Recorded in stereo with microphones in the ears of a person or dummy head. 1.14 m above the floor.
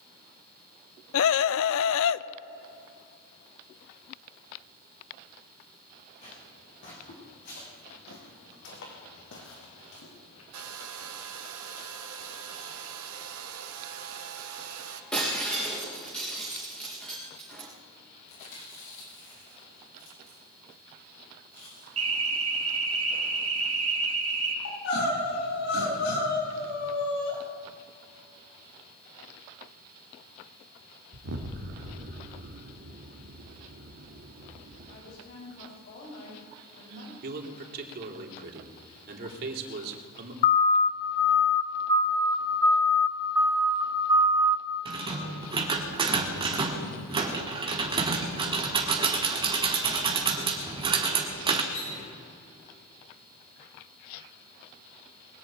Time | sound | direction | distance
1.1 | a scream | 70° left (ahead or behind) | 0.6 m
6.2 | footsteps | 30° left (ahead or behind) | 4 m
10.5 | a hair dryer | 75° right (ahead or behind) | 1.7 m
15.1 | breaking glass | 5° left (ahead or behind) | 4 m
18.3 | chewing | 75° left (ahead or behind) | 7.5 m
22.0 | an alarm | 70° right (ahead or behind) | 2.5 m
24.6 | crying | 80° left | 6 m
31.1 | an explosion | 50° right (ahead or behind) | 1.1 m
34.9 | a woman speaking | 55° left (ahead or behind) | 5 m
37.2 | a man speaking | 55° right (ahead or behind) | 3 m
40.4 | a siren | 45° left (ahead or behind) | 2.5 m
44.9 | a rattle | 25° right (ahead or behind) | 1.3 m
51.7 | cutlery clinking | 85° left | 5.5 m